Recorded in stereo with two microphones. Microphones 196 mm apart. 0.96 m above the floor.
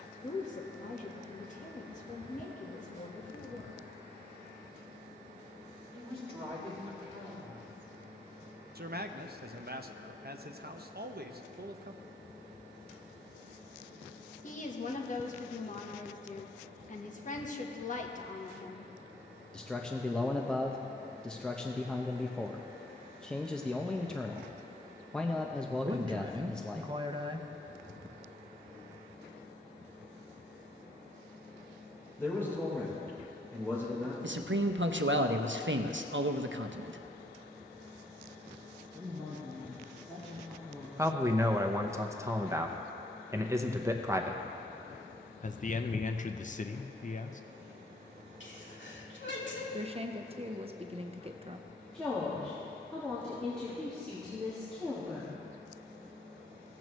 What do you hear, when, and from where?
0.2 s a woman speaking: 40° left (ahead or behind), 1.4 m
5.9 s a woman speaking: 30° right (ahead or behind), 3.5 m
8.8 s a man speaking: 55° right (ahead or behind), 0.5 m
14.4 s a woman speaking: 40° left (ahead or behind), 1.1 m
19.5 s a man speaking: 5° left (ahead or behind), 0.5 m
25.8 s a man speaking: 25° right (ahead or behind), 0.5 m
32.2 s a man speaking: 10° left (ahead or behind), 2.5 m
34.2 s a man speaking: 75° right (ahead or behind), 0.6 m
38.9 s a woman speaking: centre (ahead or behind), 2 m
41.0 s a man speaking: 15° right (ahead or behind), 0.7 m
45.4 s a man speaking: 40° left (ahead or behind), 0.5 m
48.4 s a sneeze: 70° left (ahead or behind), 2 m
49.7 s a woman speaking: 30° right (ahead or behind), 0.6 m
51.9 s a woman speaking: 5° left (ahead or behind), 1.7 m